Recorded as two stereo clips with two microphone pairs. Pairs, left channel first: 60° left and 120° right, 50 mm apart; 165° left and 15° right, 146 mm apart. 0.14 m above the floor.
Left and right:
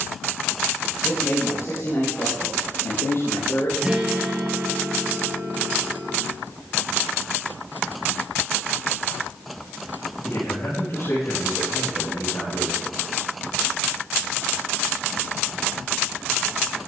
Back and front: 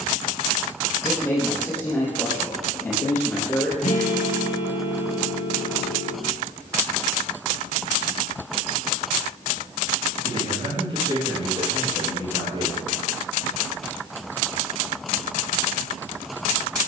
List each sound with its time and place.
1.0 s a man speaking: 95° left, 5.5 m
3.8 s a guitar: 170° left, 3 m
10.2 s a man speaking: 35° left, 7 m